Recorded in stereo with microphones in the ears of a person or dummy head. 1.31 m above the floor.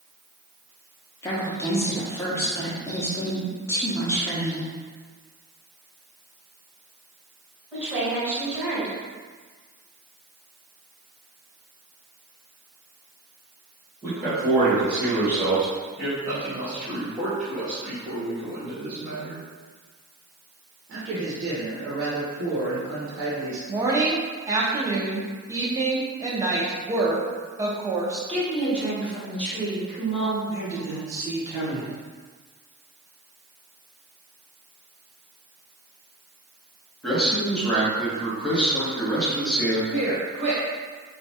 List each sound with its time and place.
1.2 s a woman speaking: 10° left (ahead or behind), 0.7 m
7.7 s a woman speaking: 5° right (ahead or behind), 1.8 m
14.0 s a man speaking: 5° right (ahead or behind), 1.0 m
16.0 s a man speaking: 5° right (ahead or behind), 1.3 m
20.9 s a man speaking: 60° right (ahead or behind), 0.9 m
23.7 s a woman speaking: 20° right (ahead or behind), 0.5 m
28.3 s a woman speaking: 5° left (ahead or behind), 1.6 m
30.5 s a man speaking: 15° right (ahead or behind), 1.0 m
37.0 s a man speaking: 5° left (ahead or behind), 1.3 m
39.9 s a man speaking: 40° right (ahead or behind), 0.8 m